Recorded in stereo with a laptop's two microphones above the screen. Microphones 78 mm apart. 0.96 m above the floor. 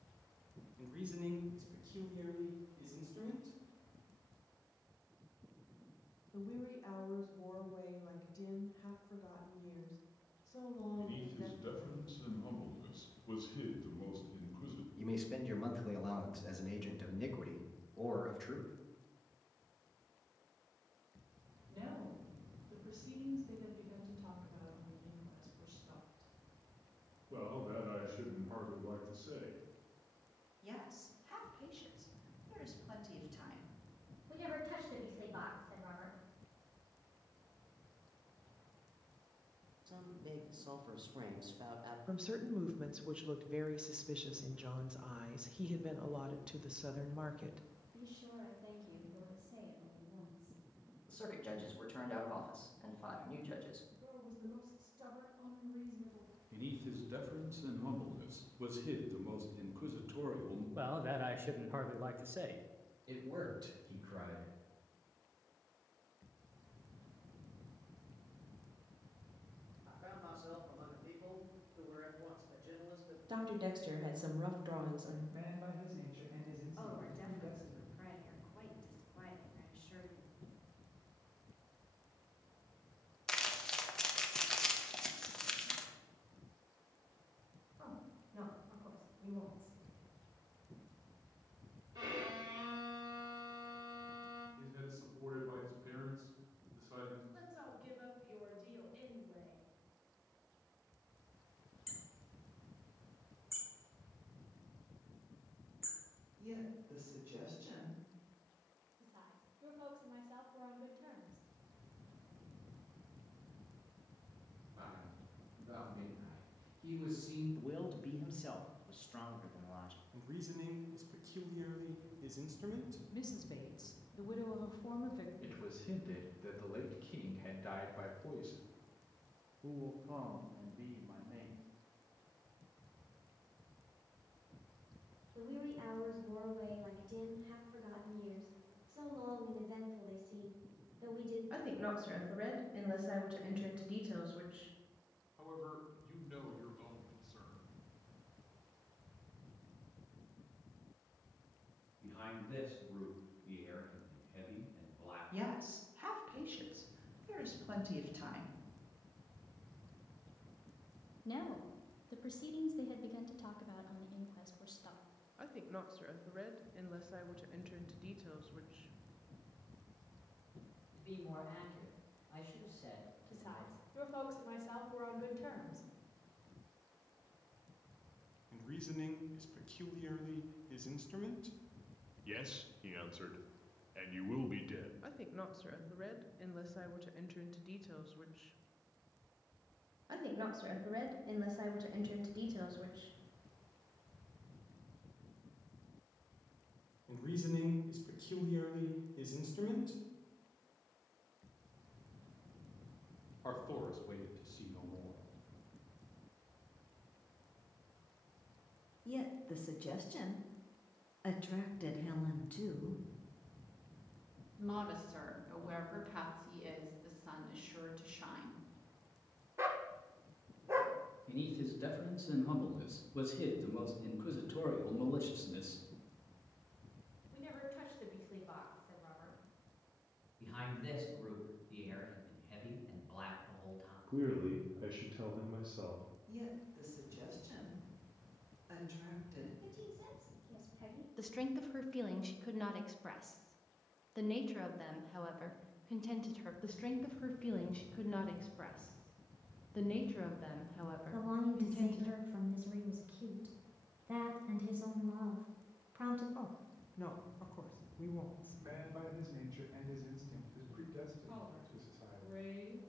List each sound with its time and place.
0.8 s a man speaking: centre (ahead or behind), 1.4 m; by 3.5 s 75° right (ahead or behind), 3.5 m
6.3 s a woman speaking: 45° left (ahead or behind), 1.6 m
11.0 s a man speaking: 65° left (ahead or behind), 1.2 m
14.9 s a man speaking: 5° left (ahead or behind), 1.4 m
21.7 s a woman speaking: 65° right (ahead or behind), 2.5 m
27.3 s a man speaking: 60° right (ahead or behind), 1.4 m
30.6 s a woman speaking: centre (ahead or behind), 2 m
34.3 s a woman speaking: 60° right (ahead or behind), 2 m
39.9 s a man speaking: 70° right (ahead or behind), 0.8 m
42.1 s a woman speaking: 10° right (ahead or behind), 0.7 m
47.9 s a woman speaking: 60° right (ahead or behind), 2.5 m
51.1 s a man speaking: 15° left (ahead or behind), 1.1 m
53.9 s a woman speaking: 70° right (ahead or behind), 2 m
56.5 s a man speaking: 35° right (ahead or behind), 0.7 m
60.8 s a man speaking: 30° right (ahead or behind), 0.5 m
63.1 s a man speaking: 60° right (ahead or behind), 3.5 m
69.8 s a man speaking: 40° right (ahead or behind), 4 m
73.3 s a woman speaking: 70° right (ahead or behind), 1.1 m
75.3 s a man speaking: 70° right (ahead or behind), 1.3 m
76.8 s a woman speaking: 15° left (ahead or behind), 2 m
83.3 s crumpling: 5° left (ahead or behind), 0.5 m
87.8 s a woman speaking: 25° right (ahead or behind), 3.5 m
92.0 s a violin: 60° right (ahead or behind), 1.1 m
94.6 s a man speaking: 45° right (ahead or behind), 1.9 m
97.3 s a woman speaking: 15° right (ahead or behind), 2 m
101.9 s hammering: centre (ahead or behind), 1.1 m
106.4 s a woman speaking: 30° right (ahead or behind), 3 m
109.0 s a woman speaking: 65° right (ahead or behind), 1.5 m
114.8 s a man speaking: 75° right (ahead or behind), 2.5 m
117.5 s a man speaking: 15° left (ahead or behind), 1.3 m
120.1 s a man speaking: 45° right (ahead or behind), 0.6 m
123.1 s a woman speaking: 60° left (ahead or behind), 0.9 m
125.4 s a man speaking: 15° left (ahead or behind), 0.9 m
129.6 s a man speaking: 40° right (ahead or behind), 0.6 m
135.3 s a woman speaking: 70° right (ahead or behind), 2.5 m
141.5 s a woman speaking: 15° right (ahead or behind), 1.0 m
145.4 s a man speaking: 5° right (ahead or behind), 2 m
152.0 s a man speaking: 25° left (ahead or behind), 3 m
155.3 s a woman speaking: 25° right (ahead or behind), 1.3 m
161.2 s a woman speaking: 60° left (ahead or behind), 0.7 m
165.4 s a woman speaking: 10° right (ahead or behind), 0.6 m
171.0 s a man speaking: 30° left (ahead or behind), 3.5 m
173.3 s a woman speaking: 45° left (ahead or behind), 1.6 m
178.5 s a man speaking: 15° left (ahead or behind), 0.9 m
182.3 s a man speaking: 10° right (ahead or behind), 0.9 m
185.0 s a woman speaking: 5° left (ahead or behind), 0.7 m
190.1 s a woman speaking: 60° right (ahead or behind), 1.1 m
197.1 s a man speaking: 70° left (ahead or behind), 1.0 m
203.4 s a man speaking: 50° left (ahead or behind), 0.9 m
209.1 s a woman speaking: 20° left (ahead or behind), 0.6 m
214.6 s a woman speaking: 10° right (ahead or behind), 1.8 m
219.6 s a dog barking: 35° right (ahead or behind), 0.6 m
221.3 s a man speaking: 35° left (ahead or behind), 1.1 m
227.3 s a woman speaking: 25° left (ahead or behind), 1.2 m
230.4 s a man speaking: 10° left (ahead or behind), 2.5 m
234.1 s a man speaking: 75° right (ahead or behind), 0.7 m
236.3 s a woman speaking: 40° right (ahead or behind), 1.8 m
239.6 s a woman speaking: 70° right (ahead or behind), 3 m
241.2 s a woman speaking: 5° left (ahead or behind), 1.0 m
246.6 s a woman speaking: 15° left (ahead or behind), 0.6 m
251.1 s a woman speaking: 20° right (ahead or behind), 0.8 m
256.4 s a woman speaking: 25° left (ahead or behind), 0.7 m
258.6 s a man speaking: 50° right (ahead or behind), 3.5 m
261.2 s a woman speaking: 10° right (ahead or behind), 1.6 m